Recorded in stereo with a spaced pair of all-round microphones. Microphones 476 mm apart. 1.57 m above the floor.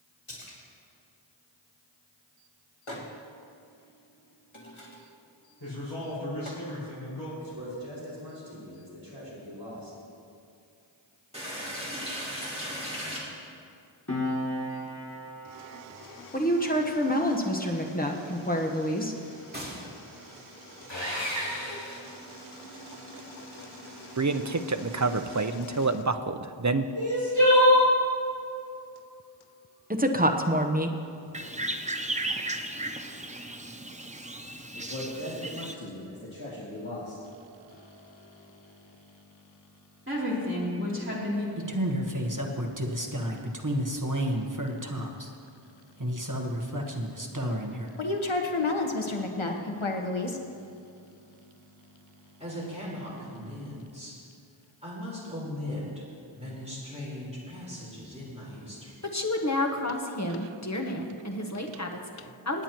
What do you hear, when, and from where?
0.3 s a splash: 80° left, 3.5 m
2.9 s a microwave: 85° left, 1.7 m
5.6 s a man speaking: 65° left (ahead or behind), 5 m
7.4 s a man speaking: 55° right (ahead or behind), 5.5 m
11.3 s a running tap: 15° right (ahead or behind), 3 m
14.1 s a piano: 40° left (ahead or behind), 2 m
16.3 s a woman speaking: 20° left (ahead or behind), 1.1 m
19.5 s a gunshot: 20° right (ahead or behind), 1.9 m
20.9 s sawing: 60° left (ahead or behind), 5 m
24.2 s a man speaking: 40° right (ahead or behind), 0.5 m
26.9 s crying: 60° left (ahead or behind), 5 m
29.9 s a woman speaking: 20° right (ahead or behind), 0.9 m
31.3 s a bird: 15° right (ahead or behind), 0.5 m
34.8 s a man speaking: 80° left, 2.5 m
40.1 s a woman speaking: 25° right (ahead or behind), 3 m
41.6 s a man speaking: 40° right (ahead or behind), 1.3 m
48.0 s a woman speaking: 75° left (ahead or behind), 1.1 m
52.4 s a woman speaking: 15° right (ahead or behind), 4 m
59.0 s a woman speaking: 35° left (ahead or behind), 1.0 m